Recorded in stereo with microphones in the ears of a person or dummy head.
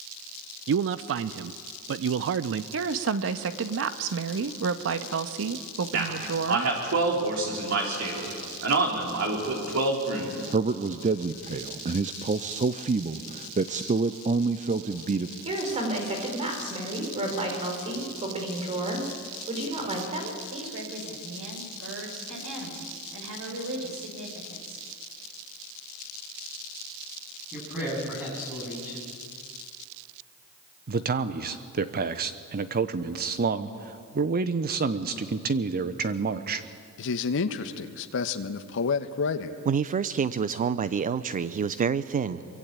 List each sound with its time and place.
0.7 s a man speaking: 70° right (ahead or behind), 0.5 m
2.7 s a woman speaking: 75° right (ahead or behind), 1.4 m
5.9 s a man speaking: 75° right (ahead or behind), 4.5 m
10.5 s a man speaking: 30° right (ahead or behind), 0.6 m
15.4 s a woman speaking: 35° right (ahead or behind), 5 m
20.5 s a woman speaking: 85° right, 6.5 m
27.5 s a man speaking: 5° right (ahead or behind), 9 m
30.9 s a man speaking: 45° right (ahead or behind), 1.1 m
37.0 s a man speaking: 70° left (ahead or behind), 1.2 m
39.6 s a man speaking: 40° right (ahead or behind), 0.6 m